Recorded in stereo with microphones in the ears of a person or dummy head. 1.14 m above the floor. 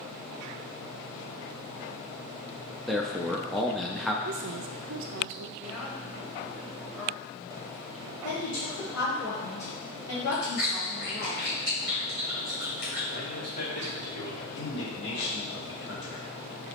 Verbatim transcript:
Therefore, all men have... This is Then he took the pot ointment and rubbed himself in the mouth. I can expect this particular indignation of the country.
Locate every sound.
2.9 s a man speaking: centre (ahead or behind), 0.5 m
4.2 s a woman speaking: 65° right (ahead or behind), 0.7 m
5.6 s a woman speaking: centre (ahead or behind), 2.5 m
8.2 s a woman speaking: 80° left, 2.5 m
10.3 s chewing: 55° left (ahead or behind), 2.5 m
13.1 s a man speaking: 50° left (ahead or behind), 2.5 m
14.5 s a man speaking: 70° left (ahead or behind), 2.5 m